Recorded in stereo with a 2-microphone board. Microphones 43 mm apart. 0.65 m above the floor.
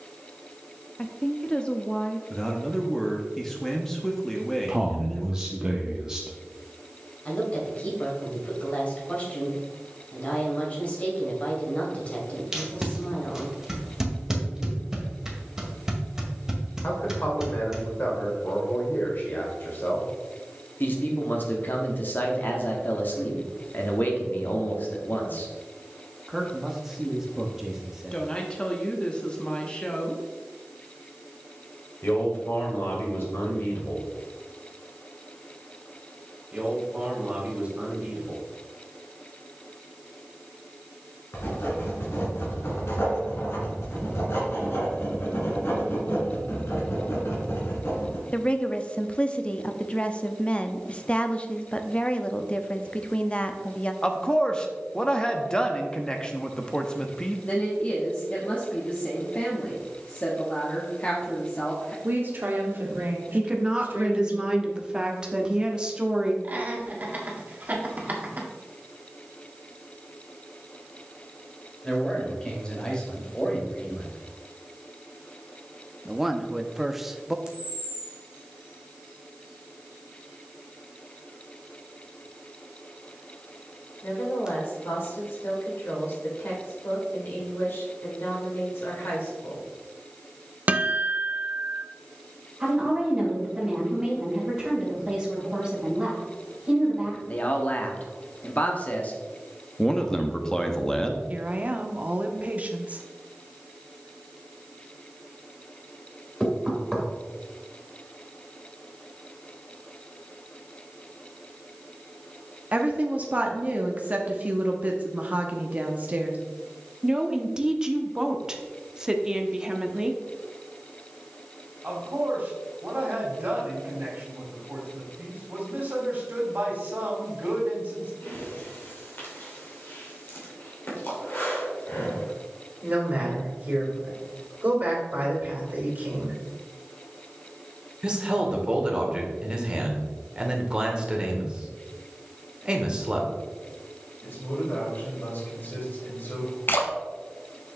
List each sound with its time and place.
1.0 s a woman speaking: 20° left (ahead or behind), 0.5 m
2.3 s a man speaking: 10° left (ahead or behind), 0.9 m
4.7 s a man speaking: 15° right (ahead or behind), 0.8 m
7.2 s a woman speaking: 30° left (ahead or behind), 2.5 m
12.5 s tape being pulled: 10° right (ahead or behind), 1.8 m
16.8 s a man speaking: 50° left (ahead or behind), 2.5 m
20.8 s a man speaking: 50° left (ahead or behind), 1.5 m
26.3 s a man speaking: 5° right (ahead or behind), 1.0 m
28.1 s a woman speaking: 20° left (ahead or behind), 1.0 m
32.0 s a man speaking: 70° left (ahead or behind), 2.5 m
36.5 s a man speaking: 25° right (ahead or behind), 3.5 m
41.3 s writing: 75° left (ahead or behind), 2.5 m
48.3 s a woman speaking: 25° left (ahead or behind), 0.6 m
54.0 s a man speaking: 20° left (ahead or behind), 0.8 m
57.5 s a woman speaking: 35° left (ahead or behind), 1.3 m
62.0 s a woman speaking: 55° right (ahead or behind), 1.4 m
63.3 s a woman speaking: 20° right (ahead or behind), 1.2 m
66.4 s laughter: 40° right (ahead or behind), 1.7 m
71.8 s a man speaking: 25° left (ahead or behind), 2 m
76.0 s a man speaking: 5° right (ahead or behind), 0.6 m
77.5 s a camera shutter: 20° right (ahead or behind), 1.4 m
84.0 s a woman speaking: 70° left (ahead or behind), 3 m
90.7 s a guitar: 40° right (ahead or behind), 0.6 m
92.6 s a woman speaking: 20° right (ahead or behind), 3.5 m
97.3 s a man speaking: 35° left (ahead or behind), 1.0 m
99.8 s a man speaking: 15° left (ahead or behind), 0.8 m
101.3 s a woman speaking: 35° right (ahead or behind), 0.9 m
106.4 s knocking: 10° right (ahead or behind), 1.7 m
112.7 s a woman speaking: 40° right (ahead or behind), 0.9 m
117.0 s a woman speaking: 20° right (ahead or behind), 0.9 m
121.8 s a man speaking: 40° right (ahead or behind), 3 m
128.2 s breathing: 60° left (ahead or behind), 2.5 m
132.8 s a man speaking: 45° right (ahead or behind), 3 m
138.0 s a man speaking: 20° right (ahead or behind), 1.7 m
144.2 s a man speaking: 50° left (ahead or behind), 3 m
146.7 s a splash: 55° left (ahead or behind), 1.2 m